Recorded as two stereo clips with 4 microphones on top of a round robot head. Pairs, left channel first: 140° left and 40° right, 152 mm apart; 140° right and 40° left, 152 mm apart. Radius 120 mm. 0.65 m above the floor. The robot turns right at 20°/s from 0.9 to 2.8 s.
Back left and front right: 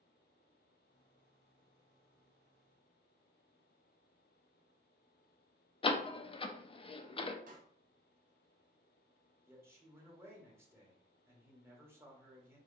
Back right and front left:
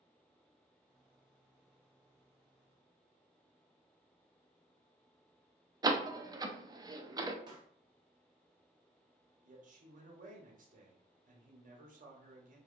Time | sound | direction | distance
5.8 | a door slam | 100° left | 0.6 m
7.5 | a pop | 15° right | 0.8 m
9.4 | a man speaking | 30° left | 1.5 m